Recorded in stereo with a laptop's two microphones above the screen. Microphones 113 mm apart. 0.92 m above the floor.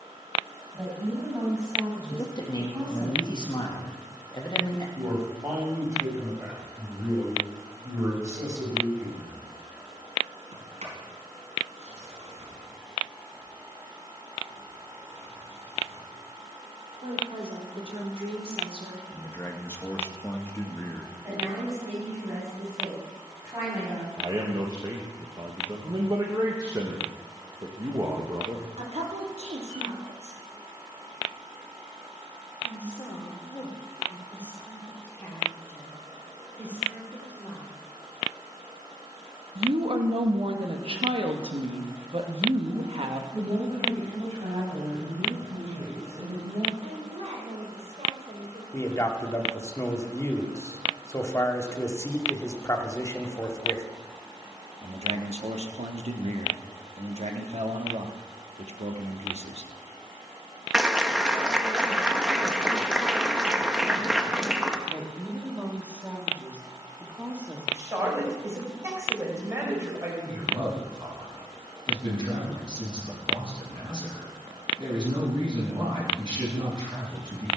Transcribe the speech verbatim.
But even though Sally looked at me, he smiled, evidently at me. You are finally taken aback and realize you are excessively ignorant. The term dream sensor. And the dragon's horse is pointed to rear. And now is making rest and safe. Try my own. I am no saint, replied the gentleman, but a great sinner. But you are, brother. A couple of cheese markets. I'm sorry, no, it's it's You are no more than a child to me, but you have the wonderful traveler. We adopted Uncle Snow's views, so far as to accede to his proposition forthwith. And the dragon's horse plunged in rear, and the dragon fell on a rock, which broke him in pieces. Charlotte is an excellent manager. I your mother, Papa, has been traveling since the Boston massacre. There is no reason why he should not travel to the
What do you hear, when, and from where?
0.7 s a woman speaking: 20° right (ahead or behind), 6 m
2.1 s a man speaking: 40° left (ahead or behind), 1.5 m
5.0 s a man speaking: 25° right (ahead or behind), 5 m
10.5 s a sliding door: 70° right (ahead or behind), 3.5 m
17.0 s a woman speaking: 60° right (ahead or behind), 2.5 m
19.1 s a man speaking: 20° left (ahead or behind), 1.5 m
21.2 s a woman speaking: 25° right (ahead or behind), 5.5 m
24.2 s a man speaking: 35° right (ahead or behind), 1.2 m
28.8 s a woman speaking: 70° right (ahead or behind), 2 m
32.6 s a woman speaking: 15° left (ahead or behind), 2.5 m
39.5 s a woman speaking: 60° right (ahead or behind), 1.4 m
43.3 s a woman speaking: 65° right (ahead or behind), 5 m
46.8 s a woman speaking: 75° right (ahead or behind), 3.5 m
48.7 s a man speaking: 25° left (ahead or behind), 1.8 m
54.8 s a man speaking: 70° right (ahead or behind), 1.4 m
60.7 s a clap: 5° right (ahead or behind), 0.7 m
64.9 s a woman speaking: 15° right (ahead or behind), 2.5 m
67.7 s a woman speaking: 25° right (ahead or behind), 4 m
70.2 s a man speaking: 45° right (ahead or behind), 7 m